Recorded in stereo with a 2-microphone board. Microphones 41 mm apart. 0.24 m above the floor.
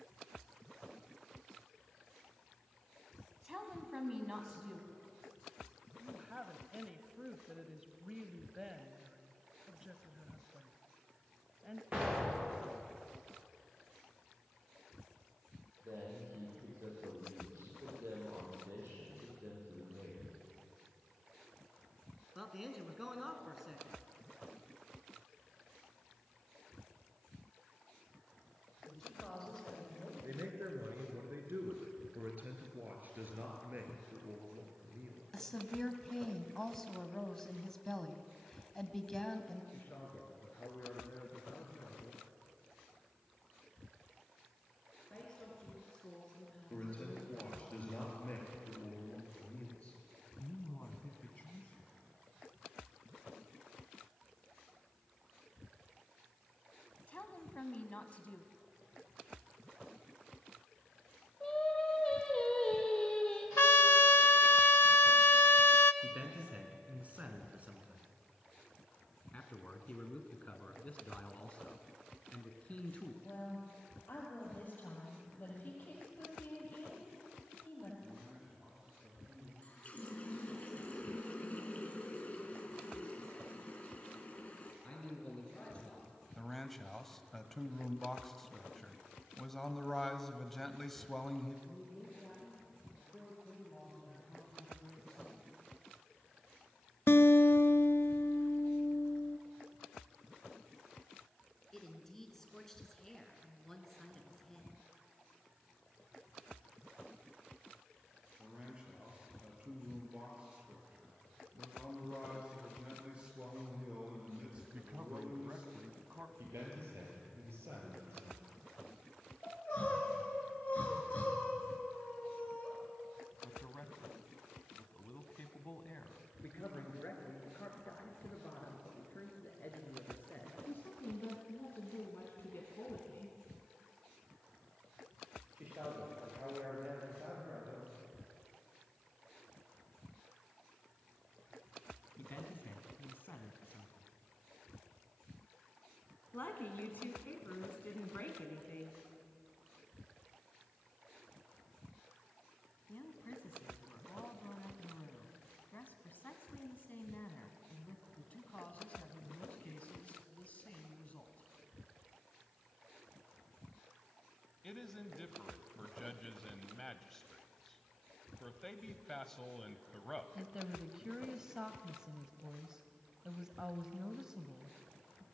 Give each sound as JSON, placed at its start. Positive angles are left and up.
{"t": 3.4, "sound": "a woman speaking", "side_deg": -20, "distance_m": 2.0}
{"t": 6.0, "sound": "a woman speaking", "side_deg": -15, "distance_m": 1.0}
{"t": 11.9, "sound": "an explosion", "side_deg": -30, "distance_m": 5.5}
{"t": 15.8, "sound": "a man speaking", "side_deg": -75, "distance_m": 7.0}
{"t": 22.4, "sound": "a man speaking", "side_deg": -10, "distance_m": 2.0}
{"t": 28.9, "sound": "a man speaking", "side_deg": 10, "distance_m": 8.5}
{"t": 30.2, "sound": "a man speaking", "side_deg": -60, "distance_m": 3.0}
{"t": 32.1, "sound": "a man speaking", "side_deg": -45, "distance_m": 3.5}
{"t": 35.3, "sound": "a woman speaking", "side_deg": 15, "distance_m": 1.4}
{"t": 39.7, "sound": "a man speaking", "side_deg": 50, "distance_m": 3.5}
{"t": 45.1, "sound": "a woman speaking", "side_deg": 20, "distance_m": 4.0}
{"t": 46.7, "sound": "a man speaking", "side_deg": 35, "distance_m": 5.0}
{"t": 50.4, "sound": "a man speaking", "side_deg": 35, "distance_m": 1.9}
{"t": 57.1, "sound": "a woman speaking", "side_deg": 35, "distance_m": 1.4}
{"t": 61.4, "sound": "singing", "side_deg": 20, "distance_m": 3.0}
{"t": 63.6, "sound": "a trumpet", "side_deg": 70, "distance_m": 0.5}
{"t": 66.0, "sound": "a man speaking", "side_deg": -40, "distance_m": 2.5}
{"t": 69.3, "sound": "a man speaking", "side_deg": 30, "distance_m": 2.0}
{"t": 73.2, "sound": "a woman speaking", "side_deg": 45, "distance_m": 7.0}
{"t": 78.0, "sound": "a man speaking", "side_deg": -35, "distance_m": 8.0}
{"t": 79.6, "sound": "a running tap", "side_deg": 35, "distance_m": 1.8}
{"t": 84.8, "sound": "a man speaking", "side_deg": 25, "distance_m": 5.0}
{"t": 86.4, "sound": "a man speaking", "side_deg": 5, "distance_m": 1.2}
{"t": 91.7, "sound": "a man speaking", "side_deg": 5, "distance_m": 7.5}
{"t": 97.1, "sound": "a guitar", "side_deg": 85, "distance_m": 0.6}
{"t": 101.7, "sound": "a woman speaking", "side_deg": 10, "distance_m": 3.0}
{"t": 108.4, "sound": "a man speaking", "side_deg": -25, "distance_m": 5.5}
{"t": 114.7, "sound": "a man speaking", "side_deg": -40, "distance_m": 1.5}
{"t": 116.4, "sound": "a man speaking", "side_deg": -75, "distance_m": 5.0}
{"t": 119.4, "sound": "crying", "side_deg": 40, "distance_m": 4.0}
{"t": 123.4, "sound": "a man speaking", "side_deg": 40, "distance_m": 1.4}
{"t": 126.4, "sound": "a man speaking", "side_deg": 50, "distance_m": 3.5}
{"t": 130.6, "sound": "a woman speaking", "side_deg": 55, "distance_m": 3.0}
{"t": 135.6, "sound": "a man speaking", "side_deg": -40, "distance_m": 6.0}
{"t": 142.2, "sound": "a man speaking", "side_deg": 55, "distance_m": 1.9}
{"t": 146.3, "sound": "a woman speaking", "side_deg": 50, "distance_m": 2.5}
{"t": 152.9, "sound": "a woman speaking", "side_deg": 50, "distance_m": 1.9}
{"t": 158.2, "sound": "a man speaking", "side_deg": 35, "distance_m": 2.0}
{"t": 164.6, "sound": "a man speaking", "side_deg": 10, "distance_m": 1.0}
{"t": 170.3, "sound": "a woman speaking", "side_deg": -15, "distance_m": 1.0}